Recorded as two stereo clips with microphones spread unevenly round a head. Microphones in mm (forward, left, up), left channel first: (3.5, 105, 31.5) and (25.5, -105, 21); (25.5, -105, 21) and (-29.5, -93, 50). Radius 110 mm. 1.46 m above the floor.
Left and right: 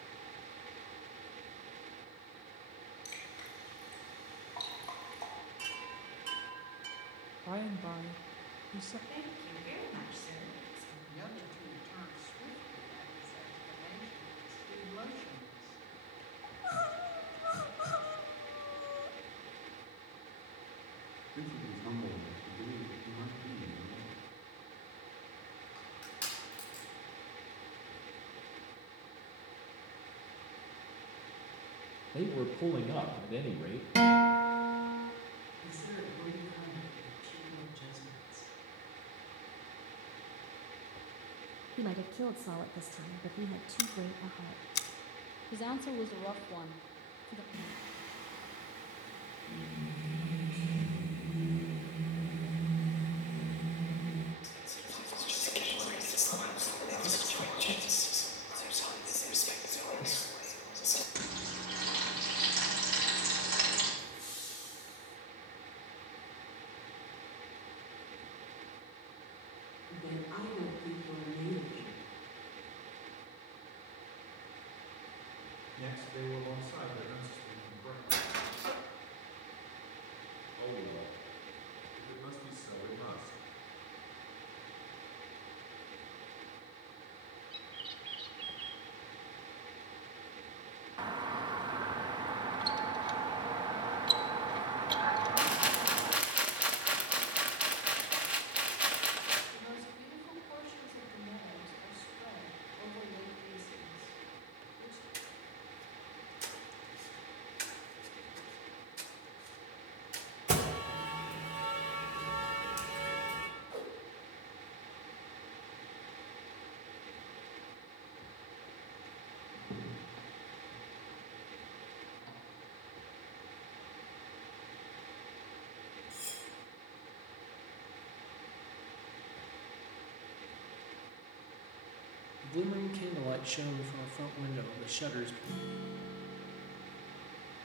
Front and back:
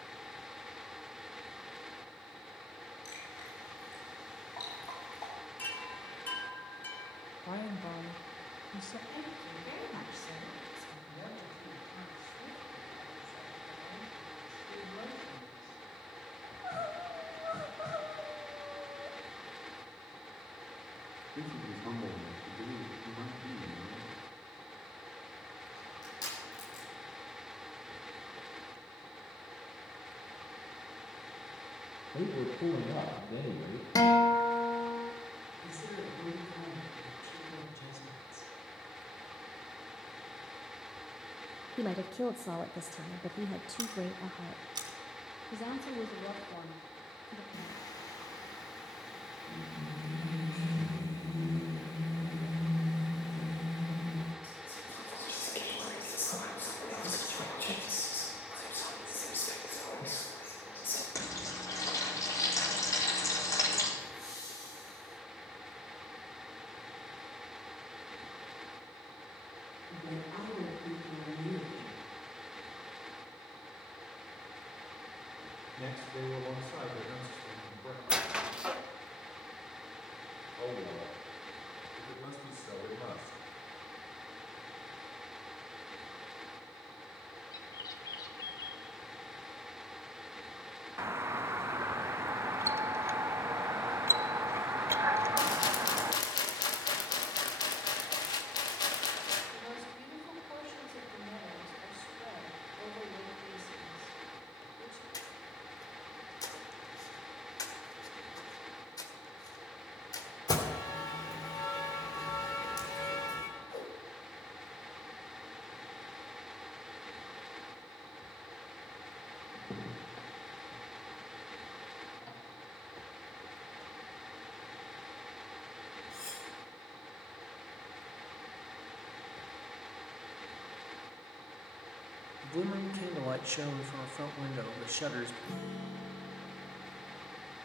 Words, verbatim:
By and by, he said, "Thank you very much, sir." Bishop is humble enough to believe that he might be in the Lord. They were pulling up, at any rate. Consider it great honor to material judgments. He might have killed Saul at this time, but he had too great a heart. His answer was a rough one to the point. Next, they were alongside their ancestors and pray. Oh well, if it must be so, it must. Glimmering candlelight shone from a front window, the shutters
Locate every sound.
3.0 s dripping: 25° left, 3 m
5.6 s a chime: 80° right, 2.5 m
7.5 s a woman speaking: 10° right, 0.9 m
9.1 s a woman speaking: 30° right, 4.5 m
11.1 s a woman speaking: 5° left, 3.5 m
16.4 s crying: 100° left, 0.8 m
21.4 s a man speaking: 130° right, 3 m
25.8 s crushing: 15° left, 7.5 m
32.1 s a man speaking: 5° left, 1.4 m
34.0 s a guitar: 25° right, 1.6 m
35.5 s a woman speaking: 55° right, 4 m
41.8 s a woman speaking: 100° right, 0.6 m
43.8 s scissors: 140° left, 0.7 m
45.5 s a woman speaking: 25° left, 1.0 m
47.5 s singing: 40° right, 2 m
54.4 s whispering: 35° left, 0.8 m
61.1 s frying: 35° right, 5 m
64.0 s laughter: 10° left, 7 m
69.9 s a woman speaking: 20° left, 4 m
75.8 s a man speaking: 85° right, 5 m
78.1 s a squeak: 130° right, 0.9 m
80.6 s a man speaking: 70° right, 5 m
87.5 s a bird: 25° right, 0.9 m
91.0 s a doorbell: 130° right, 0.6 m
95.4 s a rattle: straight ahead, 1.0 m
99.5 s a woman speaking: 90° right, 5 m
105.1 s breathing: 40° right, 1.9 m
110.5 s an alarm: 30° right, 2.5 m
113.7 s a whoosh: 20° right, 1.6 m
119.5 s a crack: 90° right, 2.0 m
126.1 s cutlery clinking: 15° left, 7.5 m
132.4 s a man speaking: 140° right, 1.3 m
135.4 s a guitar: 25° left, 4 m